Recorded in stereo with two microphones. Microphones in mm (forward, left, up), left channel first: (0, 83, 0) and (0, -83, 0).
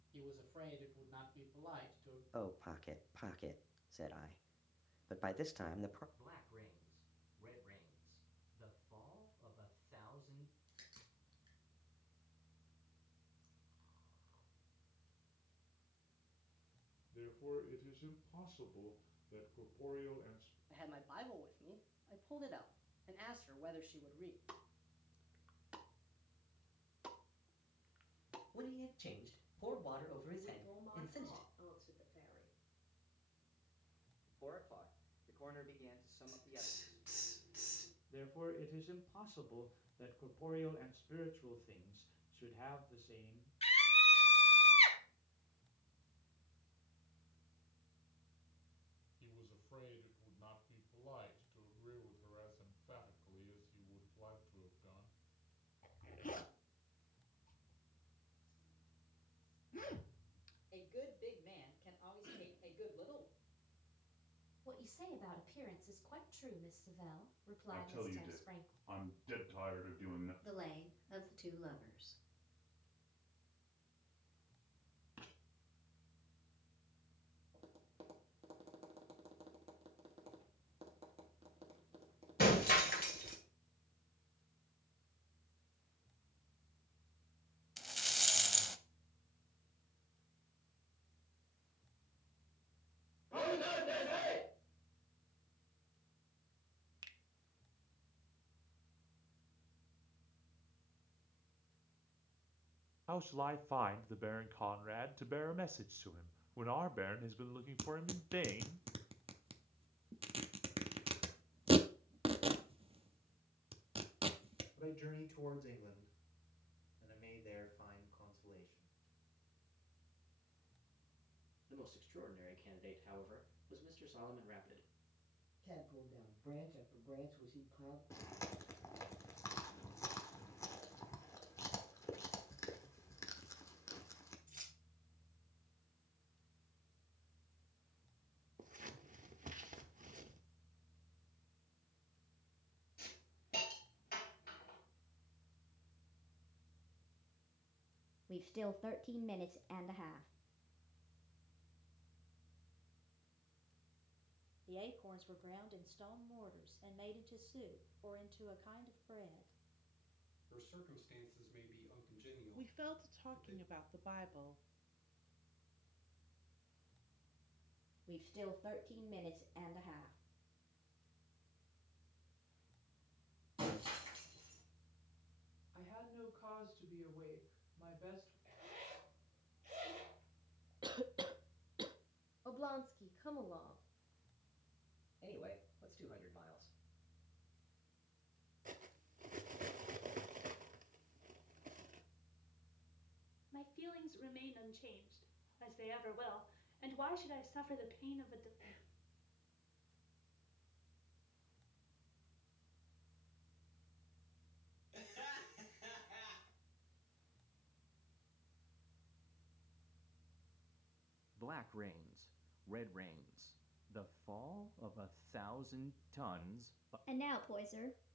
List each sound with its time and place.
0.1 s a man speaking: 30° right (ahead or behind), 5 m
2.3 s a man speaking: centre (ahead or behind), 0.8 m
6.2 s a man speaking: 15° right (ahead or behind), 7 m
10.7 s a crack: 30° right (ahead or behind), 2 m
17.1 s a man speaking: 65° left (ahead or behind), 1.8 m
20.7 s a man speaking: 10° right (ahead or behind), 1.6 m
24.5 s a pop: 5° right (ahead or behind), 1.1 m
28.5 s a man speaking: 75° left (ahead or behind), 4 m
30.4 s a man speaking: 65° left (ahead or behind), 3.5 m
34.3 s a man speaking: 20° left (ahead or behind), 2.5 m
36.3 s a hiss: 10° right (ahead or behind), 6.5 m
38.1 s a man speaking: 15° left (ahead or behind), 2.5 m
43.6 s a scream: 40° left (ahead or behind), 1.0 m
49.2 s a man speaking: 35° left (ahead or behind), 2.5 m
55.8 s a zipper: 55° left (ahead or behind), 0.7 m
60.7 s a woman speaking: 60° left (ahead or behind), 2.5 m
62.2 s throat clearing: 25° right (ahead or behind), 6.5 m
64.7 s a woman speaking: 20° left (ahead or behind), 3 m
67.7 s a man speaking: 35° right (ahead or behind), 4.5 m
70.4 s a woman speaking: 5° left (ahead or behind), 4.5 m
75.2 s writing: 10° right (ahead or behind), 1.8 m
77.5 s tapping: 35° right (ahead or behind), 1.4 m
82.4 s breaking glass: 70° left (ahead or behind), 1.8 m
87.8 s a rattle: centre (ahead or behind), 0.6 m
93.3 s a shout: 10° left (ahead or behind), 3 m
97.0 s a finger snap: 25° right (ahead or behind), 0.5 m
103.1 s a man speaking: 15° right (ahead or behind), 0.7 m
107.8 s tearing paper: 35° right (ahead or behind), 0.6 m
114.8 s a man speaking: 70° left (ahead or behind), 3.5 m
121.7 s a man speaking: 55° right (ahead or behind), 4.5 m
125.6 s a man speaking: 5° right (ahead or behind), 4 m
128.1 s chewing: 15° left (ahead or behind), 0.9 m
134.5 s keys jangling: 55° right (ahead or behind), 1.3 m
138.6 s scissors: 55° right (ahead or behind), 0.7 m
143.0 s a hiss: 70° left (ahead or behind), 4 m
148.3 s a woman speaking: 5° right (ahead or behind), 0.6 m
154.7 s a woman speaking: 35° right (ahead or behind), 1.4 m
160.5 s a man speaking: 75° left (ahead or behind), 3.5 m
162.6 s a woman speaking: 55° right (ahead or behind), 0.7 m
168.1 s a woman speaking: 25° right (ahead or behind), 1.4 m
173.6 s breaking glass: 30° right (ahead or behind), 3 m
175.7 s a woman speaking: 30° right (ahead or behind), 4 m
178.4 s a zipper: 50° right (ahead or behind), 3 m
180.8 s a cough: 25° right (ahead or behind), 0.6 m
182.4 s a woman speaking: 15° left (ahead or behind), 1.6 m
185.2 s a man speaking: 15° left (ahead or behind), 3.5 m
188.7 s cutlery clinking: 55° right (ahead or behind), 0.5 m
193.5 s a woman speaking: 65° left (ahead or behind), 1.8 m
198.6 s whispering: 40° left (ahead or behind), 3 m
204.9 s laughter: 40° right (ahead or behind), 5 m
211.4 s a man speaking: 15° right (ahead or behind), 0.5 m
217.1 s a woman speaking: 45° left (ahead or behind), 1.0 m